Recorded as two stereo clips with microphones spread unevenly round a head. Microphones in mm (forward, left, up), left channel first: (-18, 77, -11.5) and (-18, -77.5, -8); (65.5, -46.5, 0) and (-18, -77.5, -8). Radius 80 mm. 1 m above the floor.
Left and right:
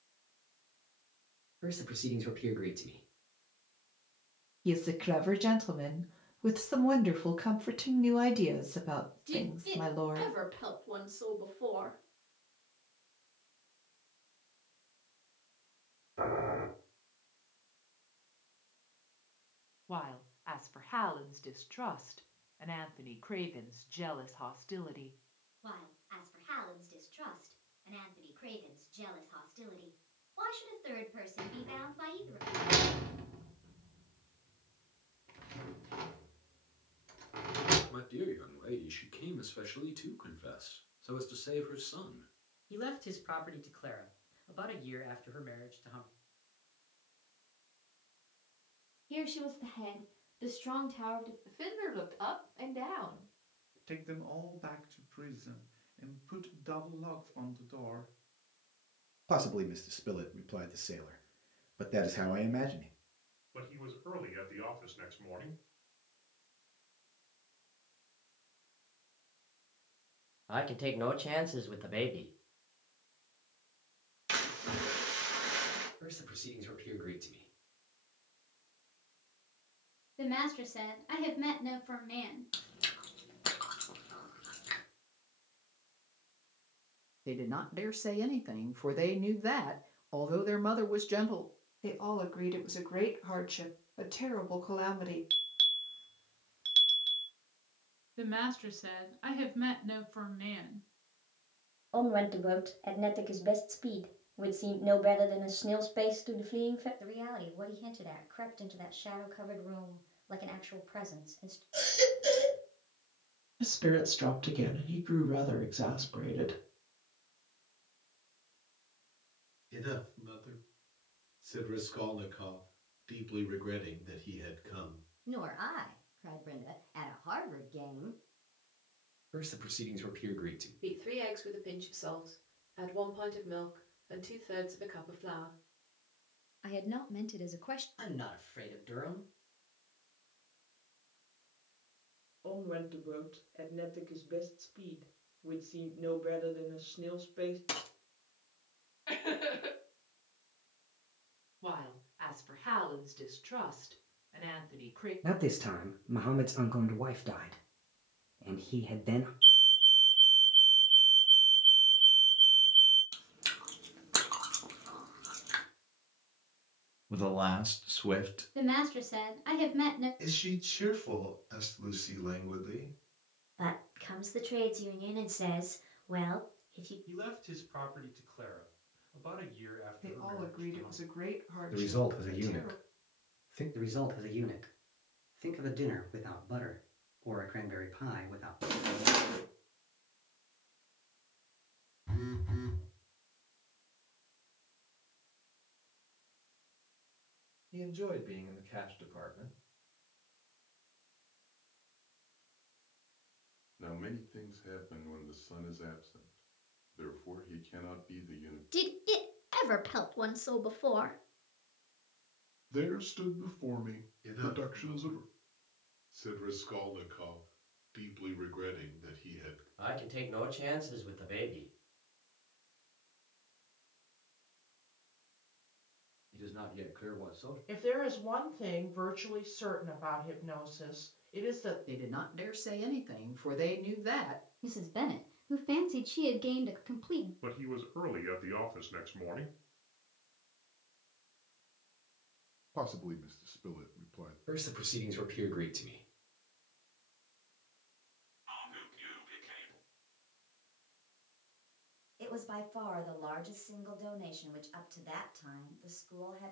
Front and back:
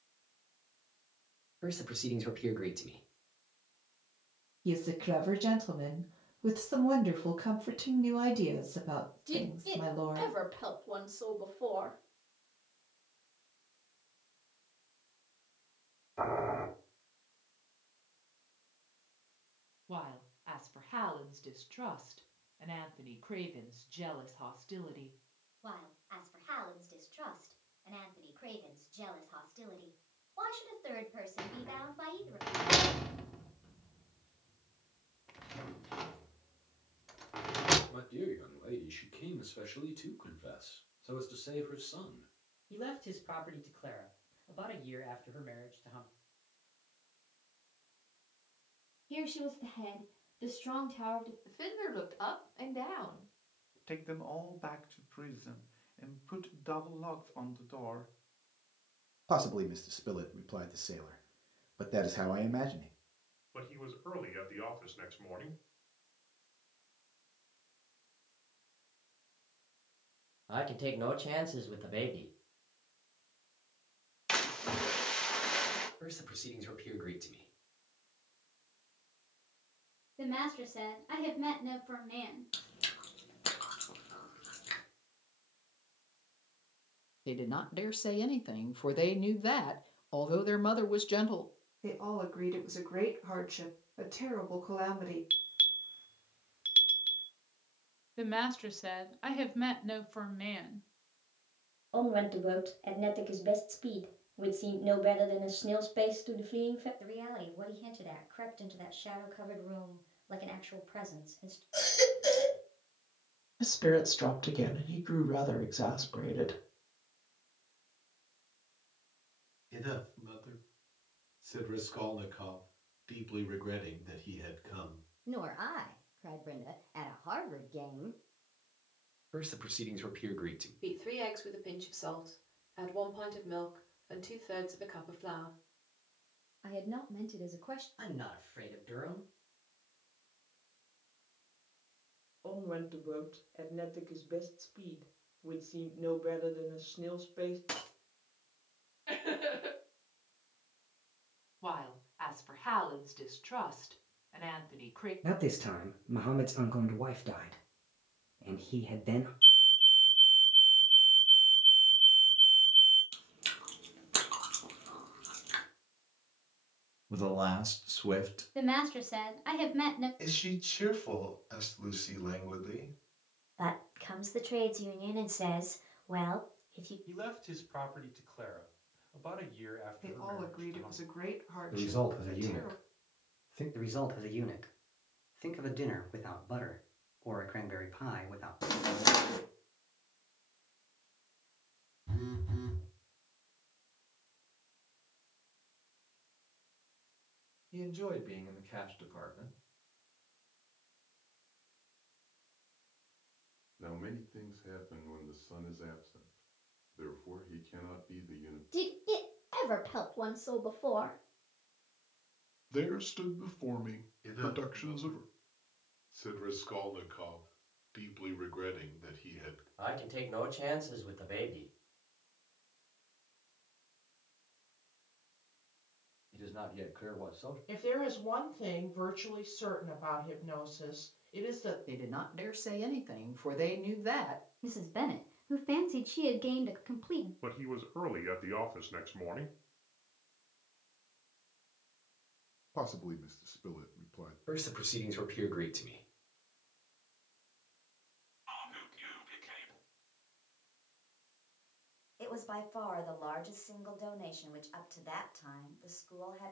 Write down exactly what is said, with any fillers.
First, the proceedings were pure greed to me. He is a clever gentleman with some wonderful comforting new ideas about Did things, it my lord. ever pelt one so before? While, as for Hallin's distrust and Anthony Craven's jealous hostility, While, as for Hallin's distrust and Anthony Craven's jealous hostility, why should a third person be bound by either of them? My dear young lady, she came especially to confess, so as to save her son. He left his property to Clara, about a year after her marriage to Humphrey. Here she was the head, the strong tower of the... The fiddler looked up and down. Take them all back to prison and put double locks on the door. Possibly, Mister Spilett, replied the sailor, but that is how I imagine it. But he was early at the office next morning. I can take no chances with the baby. First, the proceedings were pure greed to me. The master said, I have met no firm man. They did not dare say anything, for they knew that, although their mother was gentle, they all agreed it was a great hardship, a terrible calamity. The master said, I have met no firm man. On went the boat at Netteke's best speed, which seemed no better than a snail's pace to the fleeing fa- The reality of what he hinted at crept into that shadow-covered room like an actual presence. And st- His spirits dropped again, and he grew rather exasperated. Enough, mother, said Raskolnikov, deeply regretting that he had come. Nor I, cried Brenda, at a Harvard game. First, the proceedings were pure greed to me. Beat three eggs with a pinch of salt, add one pint of milk, and two-thirds of a cup of flour. I had not meant it as a question. I'm not afraid of Durham. On went the boat at Netteke's best speed, which seemed no better than a snail's pace. While, as for Hallin's distrust and Anthony Craven... Not this time. Muhammad's uncle and wife died, and he had then... With a last, swift... The master said, I have met no... Is she cheerful? Asked Lucy languidly. But comes the trades union and says, well, if you... He left his property to Clara, about a year after they her marriage. They all agreed it was a great hardship. The result was a, a eunuch. Think the result was a eunuch. Think of a dinner without butter, or a cranberry pie without... He enjoyed being in the cash department. Now many things happen when the sun is absent. Therefore he cannot be the eunuch. Did it ever pelt one so before? There stood before me Enough, productions mother, of... said Raskolnikov, deeply regretting that he had... I can take no chances with the baby. It is not yet clear what social... If there is one thing virtually certain about hypnosis, it is that they did not dare say anything, for they knew that... Missus Bennet, who fancied she had gained a complete... But he was early at the office next morning. Possibly, Mister Spilett, replied... First, the proceedings were pure greed to me. It was by far the largest single donation which up to that time the school had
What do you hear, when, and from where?
1.6 s a man speaking: 80° right, 1.7 m
4.7 s a woman speaking: 175° right, 0.7 m
9.3 s a woman speaking: 115° right, 1.6 m
16.2 s boiling: 65° right, 2 m
19.9 s a woman speaking: 165° left, 0.6 m
25.6 s a woman speaking: 105° right, 2.5 m
31.4 s a rattle: 65° right, 0.8 m
37.9 s a man speaking: 70° left, 1.2 m
42.7 s a man speaking: 80° left, 1.3 m
49.1 s a woman speaking: 35° left, 1.4 m
51.5 s a woman speaking: 25° right, 1.3 m
53.9 s a man speaking: 55° right, 1.1 m
59.3 s a man speaking: 125° right, 0.7 m
63.5 s a man speaking: 60° right, 1.9 m
70.5 s a man speaking: 175° right, 0.7 m
74.3 s a splash: 65° right, 0.8 m
76.0 s a man speaking: 65° right, 2.5 m
80.2 s a woman speaking: 140° left, 1.4 m
82.5 s chewing: 30° left, 0.6 m
87.3 s a woman speaking: 15° right, 0.5 m
91.8 s a woman speaking: 140° left, 1.0 m
95.3 s a bell: 85° right, 0.5 m
98.2 s a woman speaking: 75° right, 1.0 m
101.9 s a woman speaking: 160° right, 1.3 m
107.0 s a woman speaking: 155° right, 1.4 m
111.7 s a baby crying: 30° right, 1.6 m
113.6 s a woman speaking: 30° right, 1.5 m
119.7 s a man speaking: 95° right, 2.5 m
125.3 s a woman speaking: 100° right, 0.7 m
129.3 s a man speaking: 90° right, 0.8 m
130.8 s a woman speaking: 70° right, 2.5 m
136.6 s a woman speaking: 135° left, 0.6 m
138.0 s a man speaking: 135° left, 1.6 m
142.4 s a woman speaking: 105° right, 1.7 m
147.7 s a dropped coin: 85° left, 0.6 m
149.1 s laughter: 155° left, 1.7 m
151.6 s a woman speaking: 60° right, 2.5 m
155.2 s a man speaking: 155° right, 0.6 m
159.4 s a fire alarm: 45° right, 2.5 m
163.1 s chewing: 160° right, 0.7 m
167.1 s a man speaking: 170° right, 0.6 m
168.6 s a woman speaking: 85° right, 1.3 m
170.2 s a man speaking: 60° right, 2.5 m
173.6 s a woman speaking: 100° right, 1.5 m
177.1 s a man speaking: 75° right, 2.5 m
180.0 s a woman speaking: 55° right, 2.5 m
181.7 s a man speaking: 80° left, 1.4 m
183.7 s a man speaking: 55° right, 1.5 m
188.6 s a crack: 30° right, 0.9 m
192.1 s a phone buzzing: 175° right, 1.2 m
197.7 s a man speaking: 70° right, 1.8 m
203.8 s a man speaking: 140° left, 1.4 m
208.7 s a woman speaking: 95° left, 0.6 m
212.7 s a man speaking: 65° right, 1.2 m
214.2 s a man speaking: 55° right, 1.7 m
219.8 s a man speaking: 105° right, 2.5 m
226.3 s a man speaking: 85° right, 2.0 m
227.7 s a woman speaking: 5° left, 1.3 m
231.9 s a woman speaking: 100° right, 1.5 m
234.6 s a woman speaking: 125° right, 0.6 m
237.4 s a man speaking: 95° right, 0.7 m
242.8 s a man speaking: 15° right, 0.6 m
244.5 s a man speaking: 50° right, 1.8 m
248.5 s whispering: 75° right, 2.0 m
252.2 s a woman speaking: 45° right, 1.7 m